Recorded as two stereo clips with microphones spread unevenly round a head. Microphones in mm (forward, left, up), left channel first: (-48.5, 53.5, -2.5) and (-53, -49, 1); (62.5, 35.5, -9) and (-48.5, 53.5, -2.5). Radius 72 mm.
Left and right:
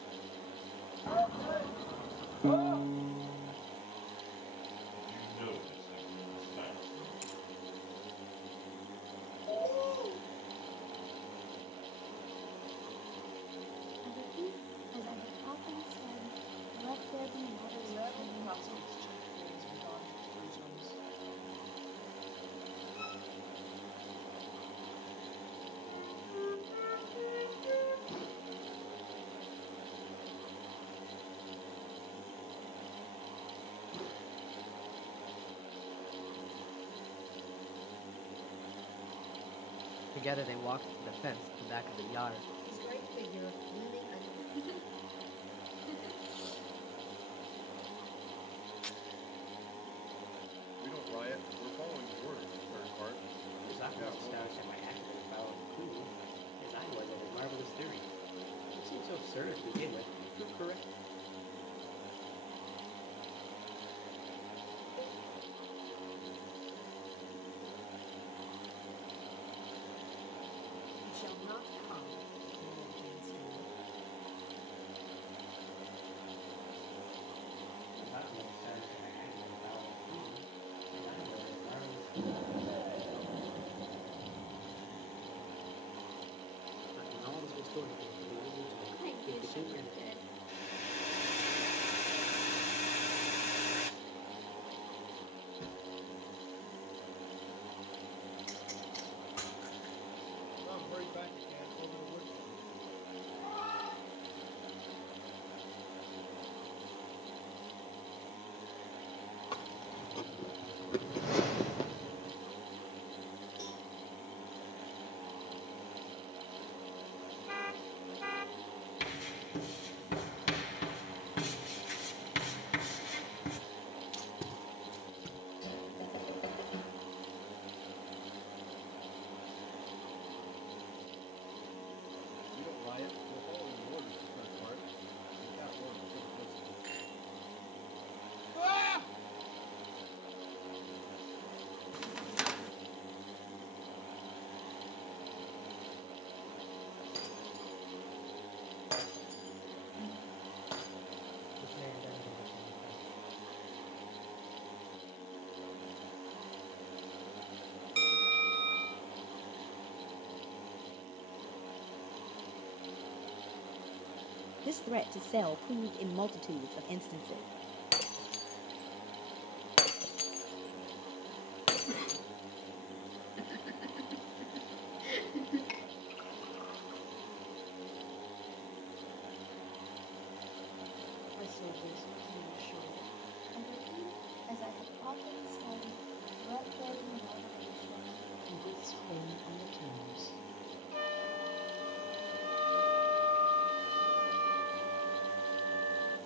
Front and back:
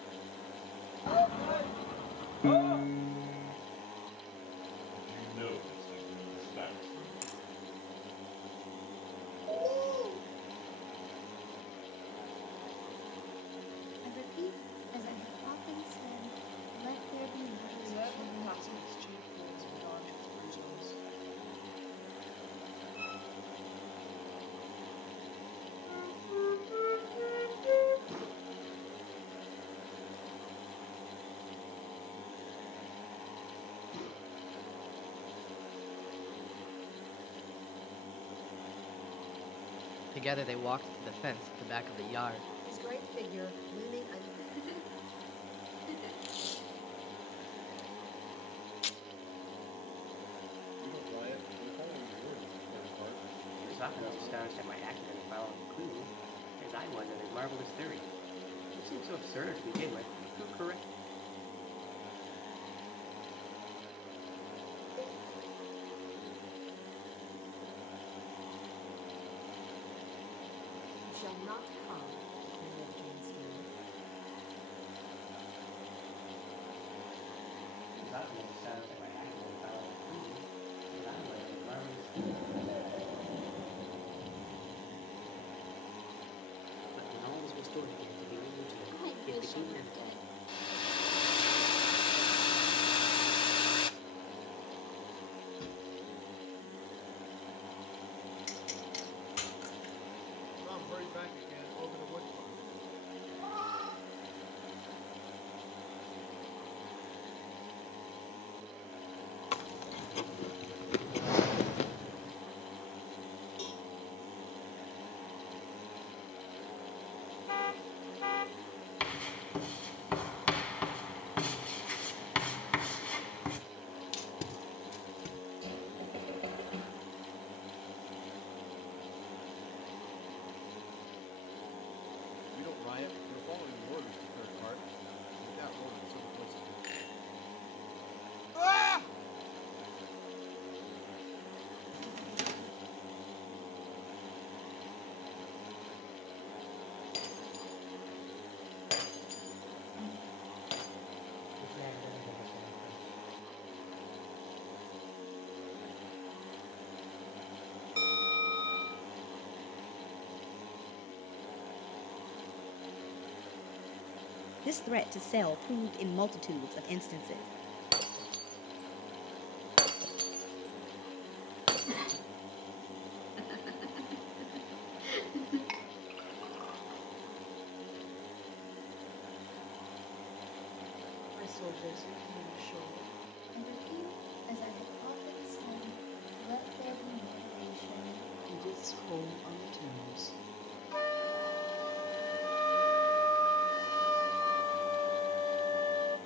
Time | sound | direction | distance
1.1 | a shout | 15° left | 0.6 m
2.4 | a piano | 35° right | 0.7 m
4.9 | a man speaking | 65° left | 6.5 m
7.2 | a finger snap | 60° left | 4 m
9.5 | a bird | 115° left | 3.5 m
14.0 | a woman speaking | 15° right | 2 m
17.9 | a woman speaking | 20° right | 2.5 m
22.9 | a violin | 95° left | 3.5 m
25.9 | a flute | 40° left | 1.7 m
28.1 | a whoosh | 105° left | 1.1 m
33.9 | a whoosh | 15° left | 2.5 m
40.1 | a man speaking | 60° left | 0.7 m
42.7 | a woman speaking | 80° left | 3.5 m
44.4 | a giggle | 5° left | 5.5 m
46.2 | tape being pulled | 5° left | 0.6 m
50.8 | a man speaking | 150° left | 1.7 m
53.6 | a man speaking | 90° left | 2.5 m
59.8 | a snare drum | 85° left | 5.5 m
65.0 | a cowbell | 105° left | 0.8 m
71.0 | a woman speaking | 100° left | 3 m
77.9 | a man speaking | 90° left | 6.5 m
82.2 | an explosion | 140° right | 0.9 m
87.0 | a man speaking | 15° right | 2.5 m
88.9 | a woman speaking | 45° left | 3 m
90.5 | a hair dryer | 35° left | 1.1 m
95.6 | a drawer | 35° left | 5.5 m
98.5 | a pop | 10° left | 3.5 m
100.6 | a man speaking | 80° left | 4 m
103.4 | a cat meowing | 115° left | 2.5 m
109.5 | chewing | 25° left | 0.7 m
111.0 | a whoosh | 55° left | 5.5 m
113.6 | a cowbell | 20° left | 4 m
117.5 | an alarm | 20° right | 1.4 m
119.0 | writing | 70° left | 3 m
124.1 | tape being pulled | 5° left | 2.5 m
125.6 | knocking | 130° left | 4.5 m
132.5 | a man speaking | 30° left | 1.0 m
136.8 | a rattle | 15° right | 1.6 m
138.6 | a scream | 50° left | 1.5 m
141.9 | a crack | 175° right | 0.9 m
147.2 | breaking glass | 20° left | 4.5 m
150.0 | a snare drum | 80° left | 8 m
151.6 | a man speaking | 30° left | 3 m
158.0 | a bell | 115° right | 1.4 m
164.7 | a woman speaking | 35° right | 0.6 m
167.9 | breaking glass | 120° left | 0.7 m
171.9 | a cough | 95° left | 6 m
173.4 | laughter | 70° left | 9.5 m
175.7 | a clink | 90° left | 4 m
181.4 | a woman speaking | 85° left | 3.5 m
183.5 | a woman speaking | 5° left | 5.5 m
188.5 | a woman speaking | 50° left | 2.5 m
190.9 | a flute | 45° left | 2.5 m